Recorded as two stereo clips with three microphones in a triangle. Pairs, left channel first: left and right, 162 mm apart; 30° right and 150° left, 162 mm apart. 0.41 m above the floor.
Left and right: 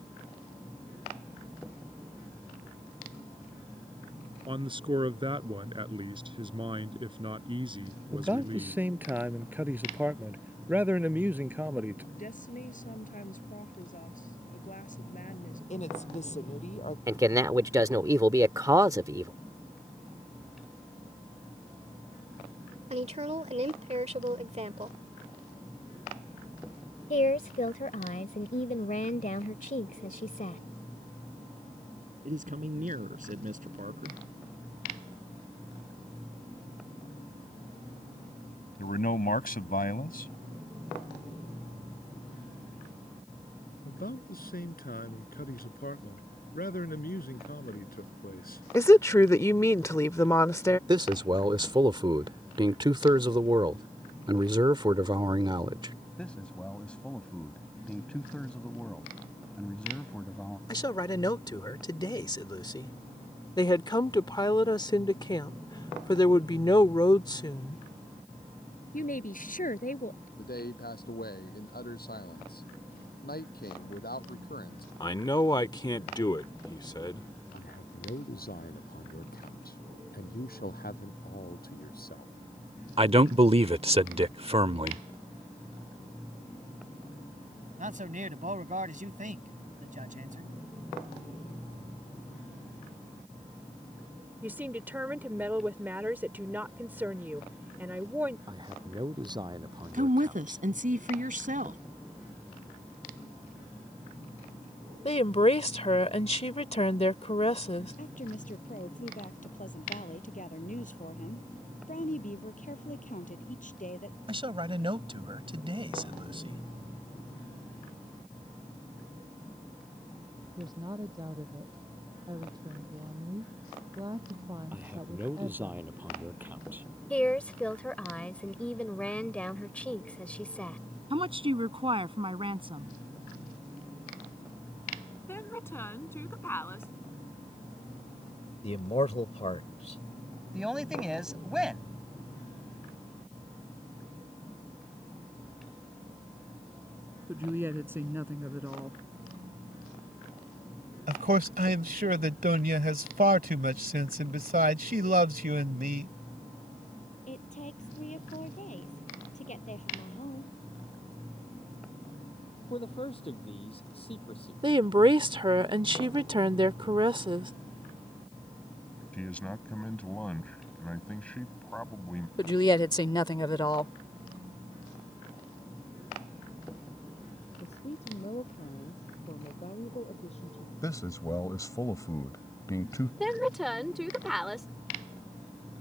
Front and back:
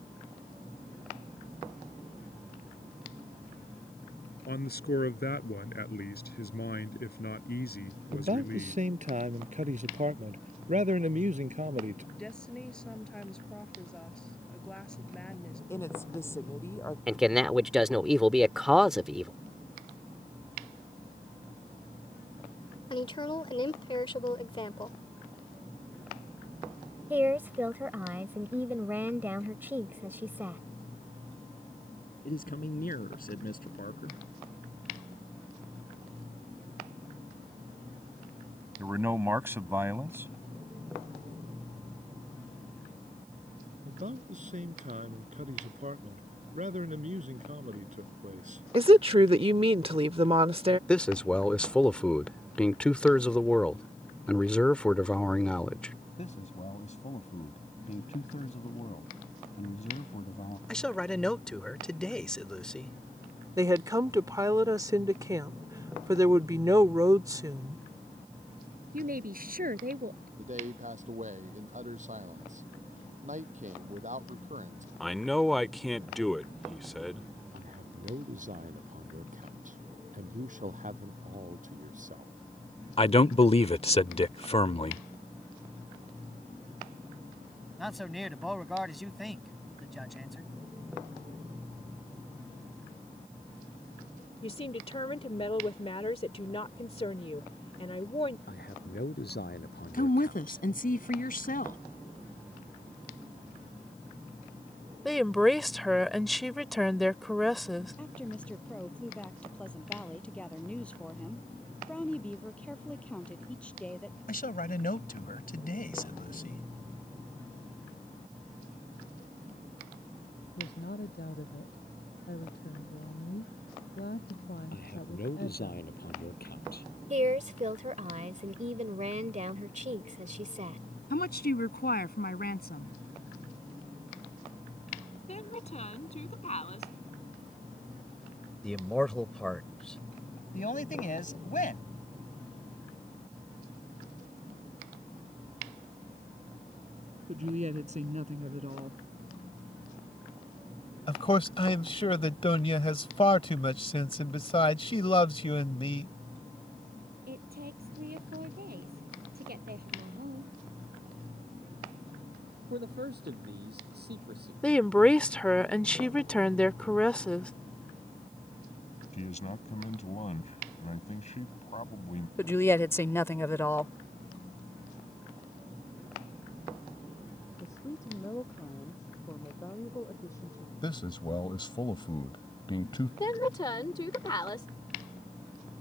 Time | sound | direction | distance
4.5 | a man speaking | 30° right | ?
8.1 | a man speaking | 170° right | ?
12.2 | a woman speaking | 55° left | ?
15.7 | a woman speaking | 45° left | ?
17.1 | a man speaking | 125° right | ?
22.9 | a woman speaking | 75° right | ?
27.1 | a woman speaking | 75° left | ?
32.2 | a man speaking | 55° right | ?
38.8 | a man speaking | 75° left | ?
43.9 | a man speaking | 110° left | ?
48.7 | a woman speaking | 145° left | ?
50.9 | a man speaking | 105° right | ?
56.2 | a man speaking | 5° left | ?
60.7 | a man speaking | 50° left | ?
63.6 | a woman speaking | 110° left | ?
68.9 | a woman speaking | 120° left | ?
70.4 | a man speaking | 110° left | ?
75.0 | a man speaking | 60° left | ?
77.5 | a man speaking | 110° left | ?
83.0 | a man speaking | 60° right | ?
87.8 | a man speaking | 120° right | ?
94.4 | a woman speaking | 20° right | ?
98.5 | a man speaking | 25° right | ?
99.9 | a woman speaking | 60° right | ?
105.0 | a woman speaking | 60° left | ?
108.0 | a woman speaking | 55° left | ?
114.3 | a man speaking | 35° right | ?
120.6 | a woman speaking | 25° right | ?
124.7 | a man speaking | 10° right | ?
127.1 | a woman speaking | 170° left | ?
131.1 | a woman speaking | 35° right | ?
135.3 | a woman speaking | 15° left | ?
138.6 | a man speaking | 55° left | ?
140.5 | a woman speaking | 5° right | ?
147.3 | a woman speaking | 165° right | ?
151.1 | a man speaking | 80° right | ?
157.3 | a woman speaking | 130° left | ?
162.7 | a man speaking | 145° left | ?
164.6 | a woman speaking | 110° right | ?
169.1 | a man speaking | 10° left | ?
172.4 | a woman speaking | 35° left | ?
177.6 | a woman speaking | 40° left | ?
180.8 | a man speaking | 25° left | ?
183.2 | a woman speaking | 5° right | ?